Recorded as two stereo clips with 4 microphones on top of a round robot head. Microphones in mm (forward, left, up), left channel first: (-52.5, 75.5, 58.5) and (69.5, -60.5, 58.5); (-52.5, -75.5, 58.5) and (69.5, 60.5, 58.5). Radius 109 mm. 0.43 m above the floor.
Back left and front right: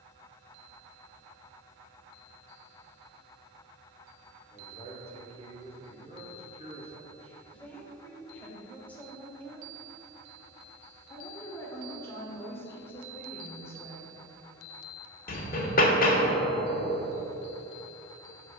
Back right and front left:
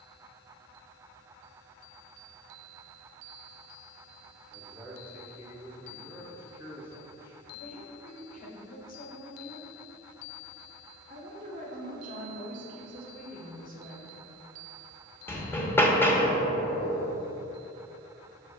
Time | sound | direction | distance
4.5 | a man speaking | 25° right | 1.4 m
7.5 | a woman speaking | 145° right | 1.3 m
11.1 | a woman speaking | 60° left | 1.5 m
15.3 | hammering | 155° left | 0.9 m